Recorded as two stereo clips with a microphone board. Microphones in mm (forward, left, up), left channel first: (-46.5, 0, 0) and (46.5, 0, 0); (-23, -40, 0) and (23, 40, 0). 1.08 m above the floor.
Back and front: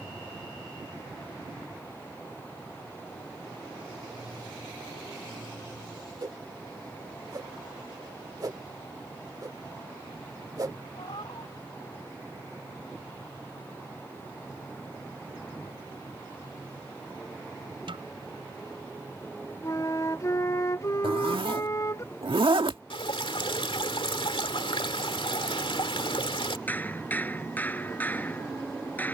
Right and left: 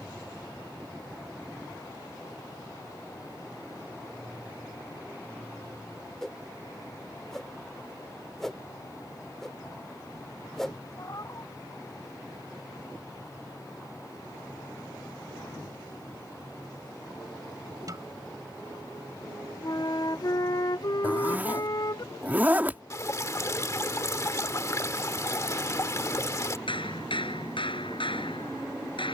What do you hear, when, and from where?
6.2 s a whoosh: 35° right
11.0 s a cat meowing: 165° right
17.9 s a snare drum: 15° left
19.6 s a flute: 140° right
21.0 s a zipper: 10° right
22.9 s dripping: 170° right
26.7 s hammering: 110° right